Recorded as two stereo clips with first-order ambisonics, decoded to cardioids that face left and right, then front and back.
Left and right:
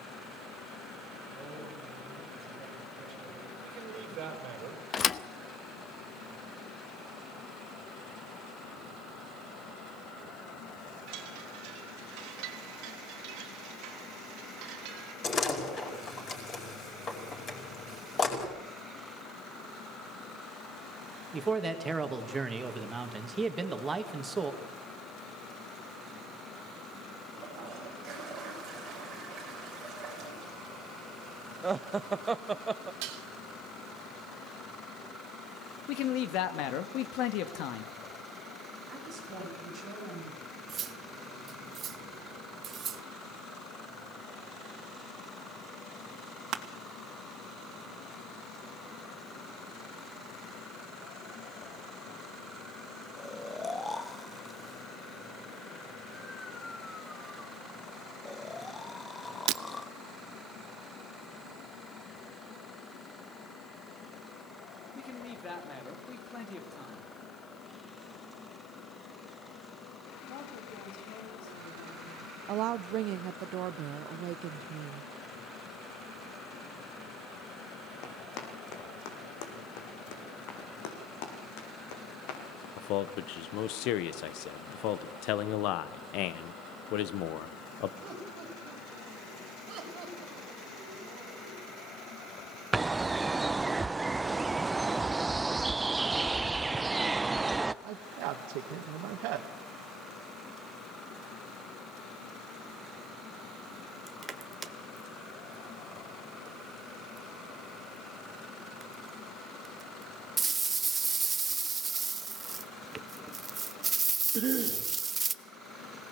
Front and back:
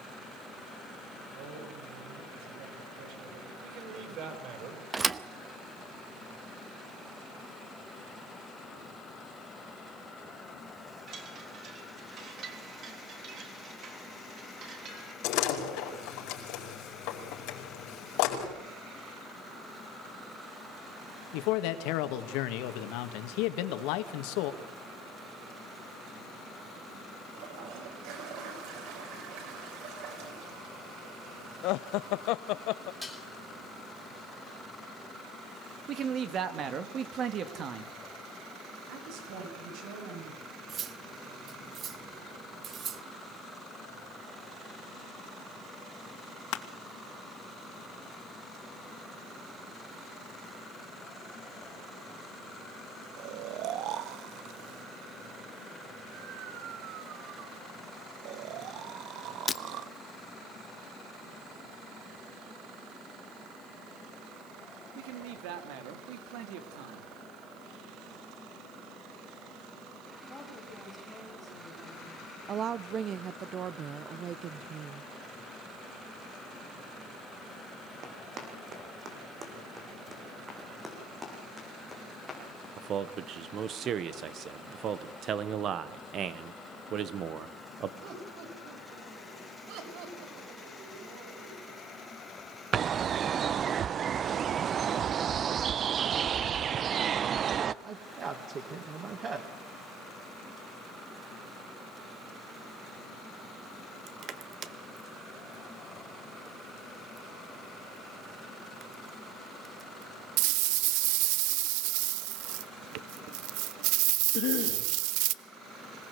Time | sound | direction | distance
1.3 | a man speaking | 170° right | 8.5 m
3.6 | a man speaking | 135° right | 6.5 m
4.9 | a thud | 120° left | 0.8 m
11.1 | a chime | 120° right | 3 m
15.2 | a door slam | 25° left | 5 m
21.3 | a man speaking | 15° right | 2.0 m
27.3 | a toilet flushing | 150° right | 6.5 m
31.6 | laughter | 15° right | 0.7 m
33.0 | dishes clattering | 80° right | 2.5 m
35.9 | a man speaking | 120° left | 1.9 m
38.9 | a woman speaking | 165° right | 9.5 m
40.7 | cutlery clinking | 135° right | 0.8 m
46.5 | crushing | 35° right | 2 m
53.2 | snoring | 165° left | 1.0 m
59.5 | breaking glass | 70° right | 0.9 m
65.0 | a man speaking | 165° left | 3 m
70.3 | a woman speaking | 80° left | 7.5 m
72.5 | a woman speaking | 120° right | 0.5 m
78.0 | running footsteps | 130° left | 4.5 m
82.8 | a man speaking | 120° left | 1.1 m
88.0 | laughter | 145° right | 7.5 m
92.7 | a bird | 160° right | 0.5 m
97.8 | a man speaking | 115° right | 2 m
104.1 | crushing | 150° right | 1.3 m
110.4 | a rattle | 165° right | 0.8 m
114.3 | a cough | 30° right | 2.5 m